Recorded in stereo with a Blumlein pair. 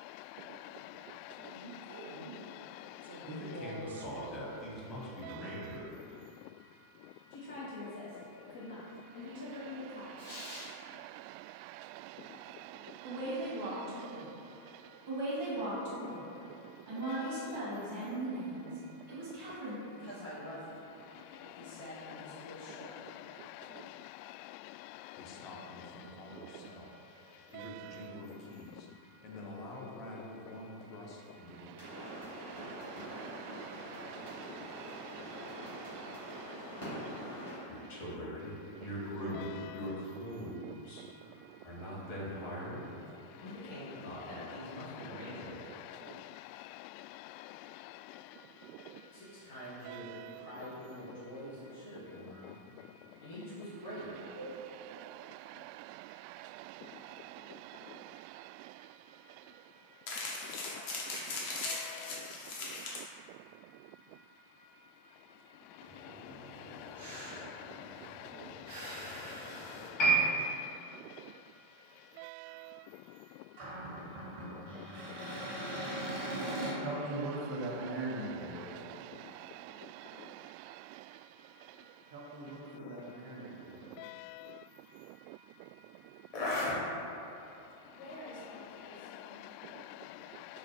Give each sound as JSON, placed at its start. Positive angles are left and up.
{"t": 1.5, "sound": "a woman speaking", "azimuth_deg": -65, "distance_m": 0.6}
{"t": 3.3, "sound": "a man speaking", "azimuth_deg": 25, "distance_m": 0.9}
{"t": 7.3, "sound": "a woman speaking", "azimuth_deg": 70, "distance_m": 0.5}
{"t": 10.2, "sound": "tearing paper", "azimuth_deg": 60, "distance_m": 1.7}
{"t": 13.0, "sound": "a woman speaking", "azimuth_deg": -45, "distance_m": 0.6}
{"t": 15.1, "sound": "a woman speaking", "azimuth_deg": -45, "distance_m": 0.9}
{"t": 19.9, "sound": "a woman speaking", "azimuth_deg": 60, "distance_m": 1.8}
{"t": 25.2, "sound": "a man speaking", "azimuth_deg": 40, "distance_m": 0.6}
{"t": 31.8, "sound": "a pop", "azimuth_deg": 70, "distance_m": 1.9}
{"t": 37.7, "sound": "a man speaking", "azimuth_deg": 55, "distance_m": 1.3}
{"t": 43.4, "sound": "a man speaking", "azimuth_deg": 65, "distance_m": 1.8}
{"t": 49.1, "sound": "a man speaking", "azimuth_deg": 55, "distance_m": 1.4}
{"t": 54.4, "sound": "a cowbell", "azimuth_deg": 45, "distance_m": 1.3}
{"t": 60.1, "sound": "crumpling", "azimuth_deg": 50, "distance_m": 0.6}
{"t": 65.8, "sound": "breathing", "azimuth_deg": -65, "distance_m": 0.8}
{"t": 70.0, "sound": "a piano", "azimuth_deg": 45, "distance_m": 1.1}
{"t": 73.6, "sound": "a cupboard door", "azimuth_deg": -55, "distance_m": 0.9}
{"t": 76.8, "sound": "a man speaking", "azimuth_deg": -35, "distance_m": 0.8}
{"t": 82.1, "sound": "a man speaking", "azimuth_deg": -55, "distance_m": 0.6}
{"t": 86.3, "sound": "a zipper", "azimuth_deg": 45, "distance_m": 1.0}
{"t": 87.9, "sound": "a woman speaking", "azimuth_deg": 60, "distance_m": 1.4}